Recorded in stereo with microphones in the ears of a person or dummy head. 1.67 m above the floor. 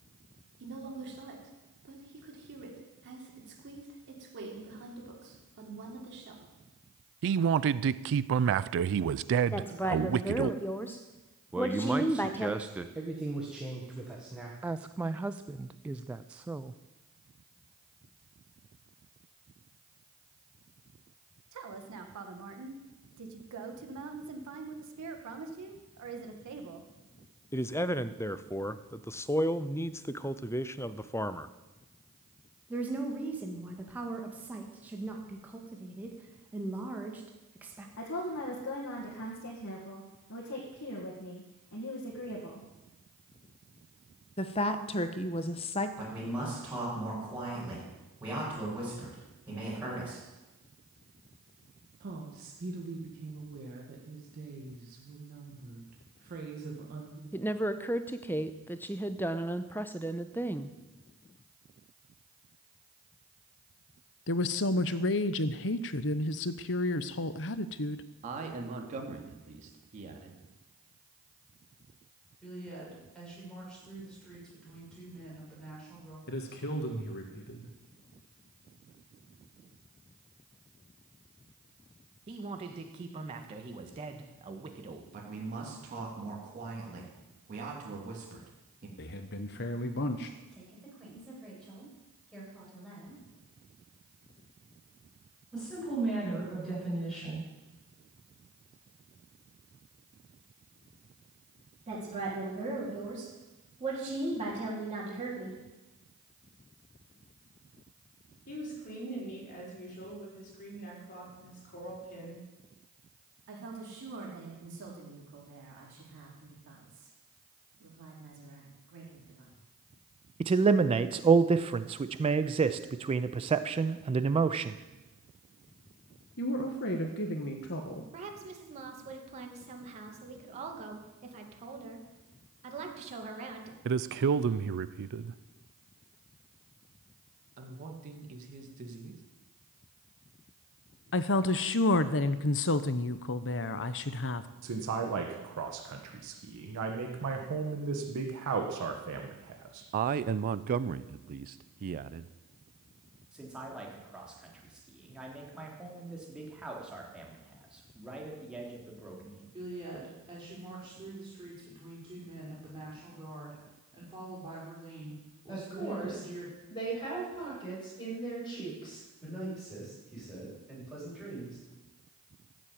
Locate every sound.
0.6 s a woman speaking: 60° right (ahead or behind), 3.5 m
7.2 s a man speaking: 65° right (ahead or behind), 0.5 m
9.5 s a woman speaking: 5° left (ahead or behind), 1.1 m
11.5 s a man speaking: 5° right (ahead or behind), 0.7 m
12.9 s a man speaking: 5° right (ahead or behind), 1.7 m
14.6 s a woman speaking: 5° right (ahead or behind), 0.6 m
21.5 s a woman speaking: 80° right, 2.0 m
27.5 s a man speaking: 10° left (ahead or behind), 0.6 m
32.7 s a woman speaking: 10° right (ahead or behind), 1.8 m
38.0 s a woman speaking: 65° left (ahead or behind), 2 m
44.4 s a woman speaking: 30° left (ahead or behind), 1.0 m
46.0 s a man speaking: 10° right (ahead or behind), 6 m
52.0 s a woman speaking: 45° right (ahead or behind), 2 m
57.3 s a woman speaking: 10° left (ahead or behind), 0.7 m
64.3 s a woman speaking: 60° left (ahead or behind), 0.8 m
68.2 s a man speaking: 40° right (ahead or behind), 2.5 m
72.4 s a woman speaking: 5° left (ahead or behind), 7 m
76.3 s a man speaking: 55° left (ahead or behind), 1.7 m
82.3 s a man speaking: 25° right (ahead or behind), 1.6 m
85.1 s a man speaking: 40° right (ahead or behind), 3 m
89.0 s a man speaking: 55° left (ahead or behind), 0.9 m
90.4 s a woman speaking: centre (ahead or behind), 7 m
95.5 s a woman speaking: 5° right (ahead or behind), 9 m
101.9 s a woman speaking: 20° right (ahead or behind), 4 m
108.5 s a woman speaking: 40° left (ahead or behind), 6 m
113.5 s a woman speaking: 55° right (ahead or behind), 4.5 m
120.4 s a man speaking: 25° right (ahead or behind), 0.7 m
126.4 s a woman speaking: 60° left (ahead or behind), 1.4 m
128.1 s a woman speaking: 35° right (ahead or behind), 2.5 m
133.8 s a man speaking: 55° right (ahead or behind), 0.7 m
137.6 s a man speaking: 45° right (ahead or behind), 2.5 m
141.1 s a woman speaking: 60° left (ahead or behind), 0.8 m
144.6 s a man speaking: 70° right (ahead or behind), 1.7 m
149.9 s a man speaking: 45° right (ahead or behind), 0.6 m
153.3 s a man speaking: 5° right (ahead or behind), 3.5 m
159.5 s a woman speaking: 20° right (ahead or behind), 6 m
165.5 s a woman speaking: 25° left (ahead or behind), 7.5 m
169.2 s a man speaking: centre (ahead or behind), 8.5 m